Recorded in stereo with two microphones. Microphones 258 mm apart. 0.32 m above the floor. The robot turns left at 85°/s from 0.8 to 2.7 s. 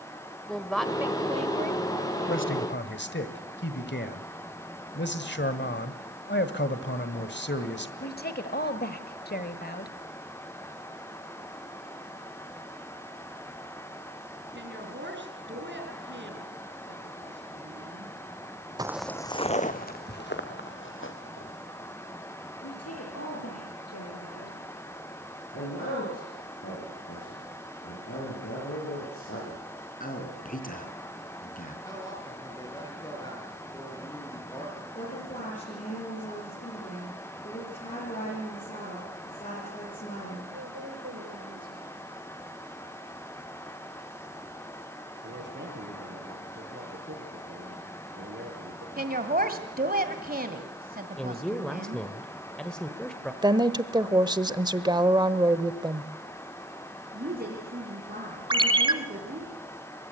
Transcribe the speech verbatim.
Will that make you angry? Resting upon his stick, he began. Missus Sharman, I have called upon a more serious... We take it all back, Jerry vowed. Can your horse do it? I can't. We take it all back, Jerry vowed. Oh, Peter. Again. How often can they let go back for the new bark? With a flash, the animal was on its feet again. Ruth tried riding in the saddle, sat tight smiling. Can your horse do it or can he? Said the In the year last named, Edison first brought... Then they took their horses and Sir Galeron rode with them. You did it seem fine.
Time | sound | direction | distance
0.5 | a woman speaking | 5° left | 1.0 m
2.3 | a man speaking | 100° left | 1.6 m
8.0 | a woman speaking | 35° left (ahead or behind) | 1.2 m
14.5 | a woman speaking | 45° right (ahead or behind) | 5 m
18.8 | footsteps | 15° right (ahead or behind) | 0.9 m
22.6 | a woman speaking | 65° left (ahead or behind) | 9 m
25.5 | a man speaking | 55° left (ahead or behind) | 10 m
30.0 | a man speaking | 30° left (ahead or behind) | 4 m
31.9 | a man speaking | 15° left (ahead or behind) | 7.5 m
35.0 | a woman speaking | 30° left (ahead or behind) | 10 m
40.5 | a woman speaking | 60° right (ahead or behind) | 10 m
45.2 | a man speaking | 40° right (ahead or behind) | 7.5 m
49.0 | a woman speaking | 35° right (ahead or behind) | 1.5 m
51.2 | a man speaking | 5° left (ahead or behind) | 1.4 m
53.4 | a woman speaking | 15° right (ahead or behind) | 1.0 m
57.1 | a woman speaking | 35° right (ahead or behind) | 5 m
58.5 | a ringtone | 20° right (ahead or behind) | 1.2 m